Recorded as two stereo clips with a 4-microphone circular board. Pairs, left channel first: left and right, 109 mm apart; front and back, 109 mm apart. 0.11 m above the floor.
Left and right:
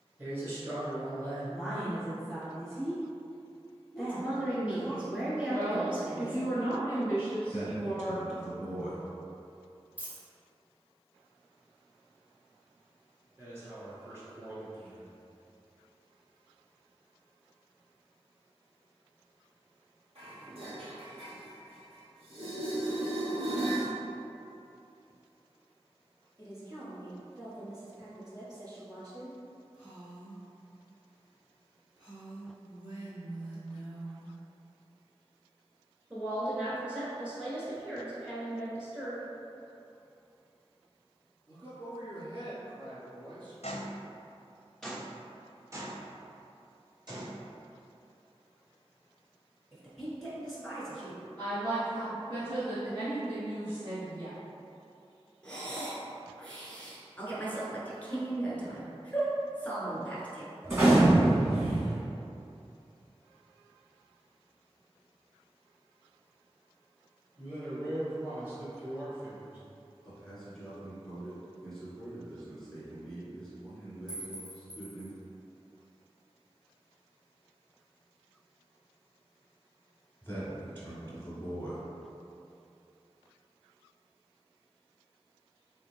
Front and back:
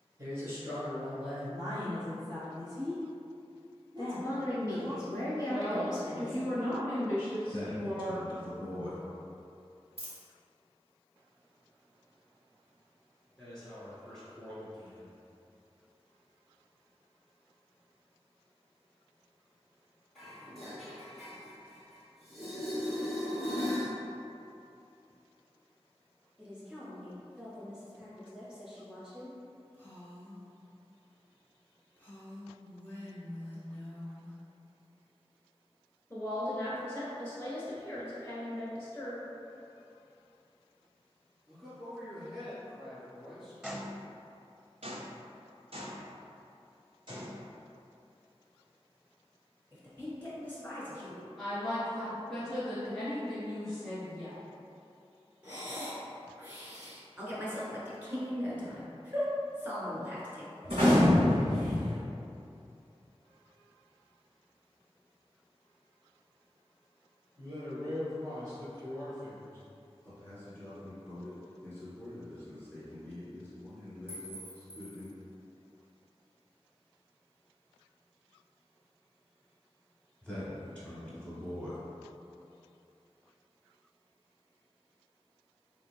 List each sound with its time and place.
0.2 s a man speaking: 155° right, 1.6 m; by 1.4 s 100° right, 2 m
1.5 s a woman speaking: 170° right, 1.9 m
3.9 s a woman speaking: 20° right, 1.6 m
5.5 s a woman speaking: 50° left, 1.3 m
7.5 s a man speaking: 25° right, 1.6 m
10.0 s a dropped coin: 165° right, 1.1 m
13.4 s a man speaking: 75° right, 1.7 m
20.1 s dishes clattering: 90° right, 1.7 m
26.4 s a woman speaking: 105° right, 1.9 m
29.7 s a woman speaking: 65° right, 2.0 m
36.1 s a woman speaking: 25° right, 1.1 m
41.5 s a man speaking: 95° right, 1.9 m
43.6 s footsteps: 95° left, 0.8 m; by 47.4 s 135° right, 2.5 m
49.7 s a woman speaking: 5° left, 1.4 m
51.4 s a woman speaking: 80° right, 1.5 m
55.4 s breathing: 150° left, 1.0 m
57.2 s a woman speaking: 140° left, 1.1 m
60.6 s a gunshot: 155° right, 2.0 m
67.4 s a man speaking: 145° right, 1.6 m
70.0 s a man speaking: 5° left, 1.7 m
74.1 s a clink: 120° right, 1.2 m
80.2 s a man speaking: 65° left, 1.1 m